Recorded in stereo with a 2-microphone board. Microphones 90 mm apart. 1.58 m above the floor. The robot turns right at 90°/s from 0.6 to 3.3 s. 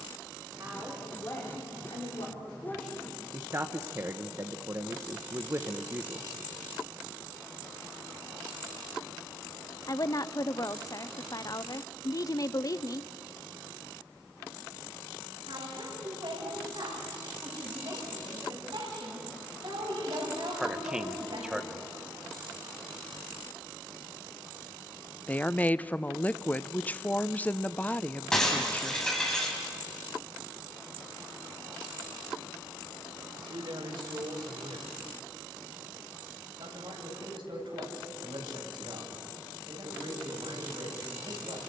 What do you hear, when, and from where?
0.6 s a woman speaking: 30° right, 4.5 m; by 3.2 s 160° right, 4.5 m
3.3 s a man speaking: 30° right (ahead or behind), 1.0 m
9.9 s a woman speaking: 45° left (ahead or behind), 0.6 m
15.5 s a woman speaking: 75° right (ahead or behind), 8 m
20.6 s a man speaking: 10° right (ahead or behind), 1.2 m
25.3 s a woman speaking: 20° left (ahead or behind), 0.6 m
28.3 s breaking glass: 10° left (ahead or behind), 6 m
33.3 s a man speaking: 80° right, 4.5 m
36.6 s a man speaking: 70° right (ahead or behind), 8.5 m